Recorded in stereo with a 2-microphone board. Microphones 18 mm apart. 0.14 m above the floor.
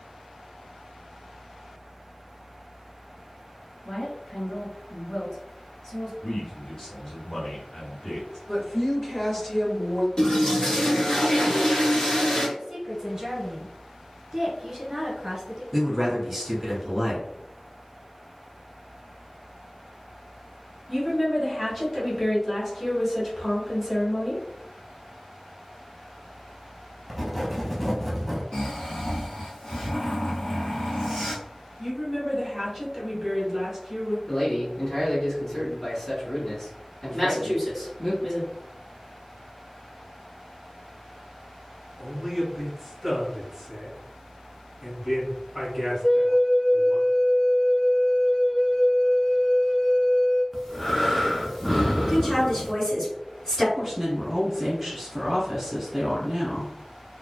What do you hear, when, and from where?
3.9 s a woman speaking: 25° left (ahead or behind), 1.9 m
6.2 s a man speaking: 35° left (ahead or behind), 1.9 m
8.5 s a woman speaking: 30° left (ahead or behind), 1.7 m
10.2 s a toilet flushing: 55° left (ahead or behind), 1.2 m
12.6 s a woman speaking: 25° right (ahead or behind), 1.2 m
15.7 s a man speaking: centre (ahead or behind), 1.1 m
20.9 s a woman speaking: 10° left (ahead or behind), 1.1 m
27.1 s writing: 5° left (ahead or behind), 0.8 m
28.5 s snoring: 70° left (ahead or behind), 1.4 m
31.8 s a woman speaking: 5° right (ahead or behind), 1.2 m
34.3 s a man speaking: 30° left (ahead or behind), 1.1 m
37.1 s a woman speaking: 15° left (ahead or behind), 1.9 m
42.0 s a man speaking: 10° left (ahead or behind), 1.4 m
46.0 s a flute: 25° left (ahead or behind), 0.9 m
50.5 s breathing: 20° left (ahead or behind), 0.7 m
52.1 s a woman speaking: 40° left (ahead or behind), 1.9 m
53.8 s a woman speaking: 10° right (ahead or behind), 1.1 m